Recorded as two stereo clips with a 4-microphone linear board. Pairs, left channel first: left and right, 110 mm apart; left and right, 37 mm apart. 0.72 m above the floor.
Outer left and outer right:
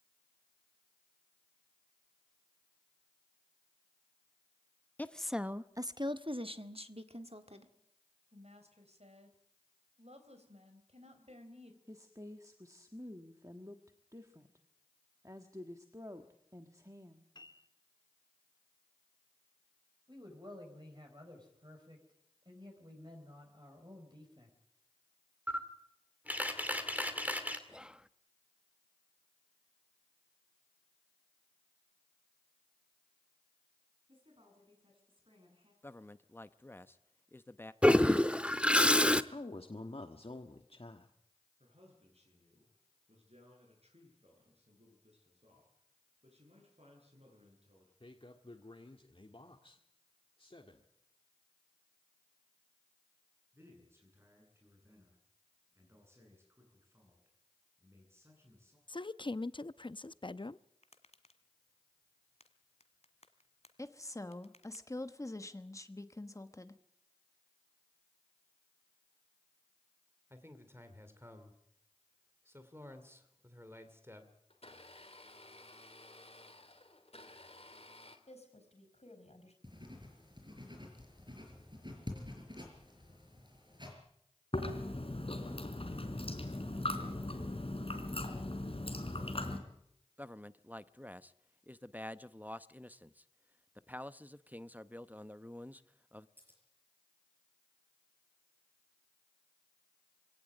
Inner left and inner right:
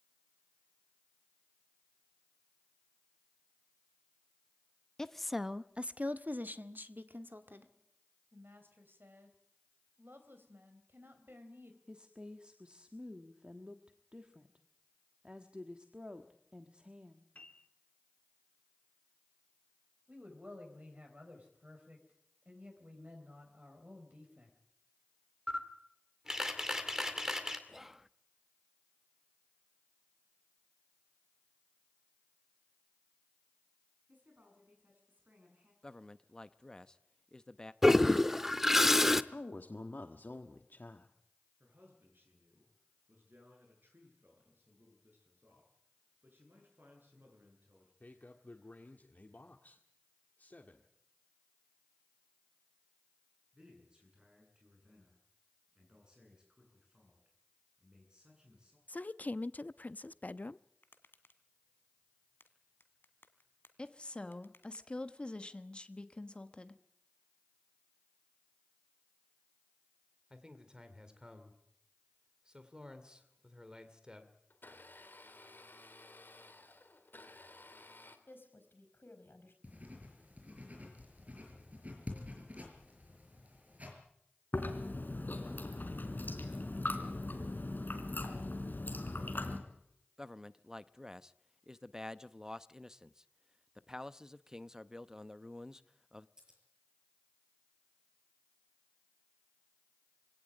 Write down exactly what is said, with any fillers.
If so, a skilled physician should be consulted. The master said, "Loveless men cannot bear need." His face was smooth and looked different, as did his throat and his hands. We would willingly have others perfect, and yet we mend not our own defects. Mister Balderby touched the spring of a half government-like dress is the bad. I was my mother's only child. Her husband, she knew, was down at a tree felling some little distance off, but she might find some other intelligence. Take up the grains in a box. Seven. Vitigus retired to Ravenna, and Belisarius quickly followed, and made such an assault. So he came into the prince's bedroom? If so, a skilled physician should be consulted. I think the time has come. So Florence, with her light step. This was to be clearly understood. Government-like dress is the badge of lost innocence. The palaces of kings are built on the ruins of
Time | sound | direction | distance
5.0 | a woman speaking | 15° left (ahead or behind) | 0.7 m
8.3 | a woman speaking | 75° right (ahead or behind) | 3.5 m
11.9 | a woman speaking | 30° right (ahead or behind) | 1.4 m
17.4 | a piano | 45° left (ahead or behind) | 2 m
20.1 | a man speaking | 40° right (ahead or behind) | 4.5 m
25.5 | a camera shutter | 15° right (ahead or behind) | 2 m
27.7 | whispering | 10° right (ahead or behind) | 0.6 m
34.1 | a woman speaking | 55° right (ahead or behind) | 8.5 m
35.8 | a man speaking | 20° left (ahead or behind) | 0.6 m
37.8 | a toilet flushing | 10° right (ahead or behind) | 0.7 m
39.3 | a woman speaking | 60° left (ahead or behind) | 1.2 m
41.6 | a man speaking | 70° right (ahead or behind) | 9 m
48.0 | a man speaking | 55° left (ahead or behind) | 1.6 m
53.5 | a man speaking | 25° right (ahead or behind) | 10 m
58.9 | a woman speaking | 50° left (ahead or behind) | 0.6 m
60.8 | tapping | 75° left (ahead or behind) | 1.6 m
63.8 | a woman speaking | 30° left (ahead or behind) | 1.1 m
70.3 | a man speaking | 20° right (ahead or behind) | 2.5 m
74.5 | a blender | 65° left (ahead or behind) | 3 m
78.3 | a woman speaking | 75° left (ahead or behind) | 5 m
79.6 | writing | 45° right (ahead or behind) | 5.5 m
84.5 | chewing | 55° left (ahead or behind) | 3.5 m
90.2 | a man speaking | 15° right (ahead or behind) | 0.6 m
96.4 | scissors | 20° right (ahead or behind) | 6.5 m